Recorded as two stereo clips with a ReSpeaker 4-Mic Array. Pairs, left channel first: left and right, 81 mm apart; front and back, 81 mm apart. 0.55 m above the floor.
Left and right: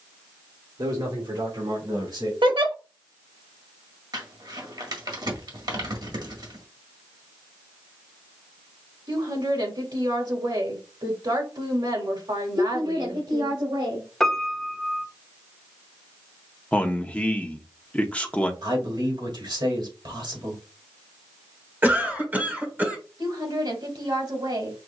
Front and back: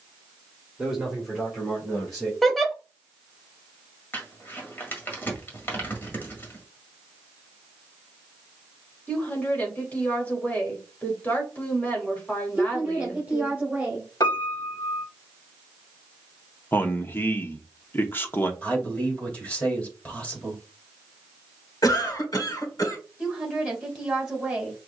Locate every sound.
0.8 s a man speaking: 95° right, 1.6 m; by 2.3 s 85° right, 3 m
2.4 s a giggle: 90° right, 1.1 m
4.1 s crumpling: 65° right, 1.7 m
9.1 s a woman speaking: 70° right, 2.5 m
12.6 s a woman speaking: 105° right, 3 m
14.2 s a piano: 5° left, 1.4 m
16.7 s a man speaking: 30° left, 0.9 m
18.6 s a man speaking: 70° right, 3 m
21.8 s a cough: 25° right, 1.7 m
23.2 s a woman speaking: 100° right, 3 m